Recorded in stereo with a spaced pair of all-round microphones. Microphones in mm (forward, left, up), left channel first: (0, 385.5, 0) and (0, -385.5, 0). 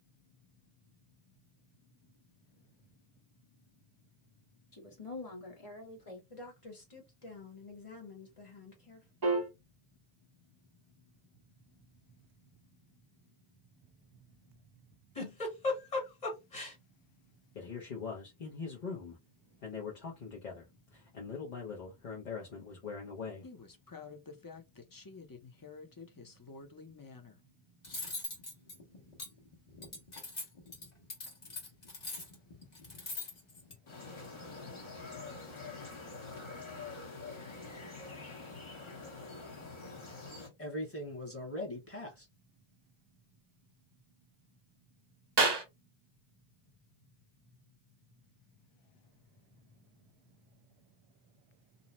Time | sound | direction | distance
4.7 | a woman speaking | 50° left (ahead or behind) | 1.1 m
6.3 | a woman speaking | 45° left (ahead or behind) | 1.0 m
9.2 | a piano | 30° right (ahead or behind) | 0.7 m
15.2 | a giggle | 60° left (ahead or behind) | 1.6 m
17.6 | a man speaking | 65° left (ahead or behind) | 0.8 m
23.4 | a woman speaking | 30° left (ahead or behind) | 0.6 m
27.8 | cutlery clinking | 65° left (ahead or behind) | 1.1 m
33.9 | a bird | 40° left (ahead or behind) | 0.8 m
40.6 | a man speaking | 20° left (ahead or behind) | 1.2 m
45.4 | a clap | 35° right (ahead or behind) | 0.6 m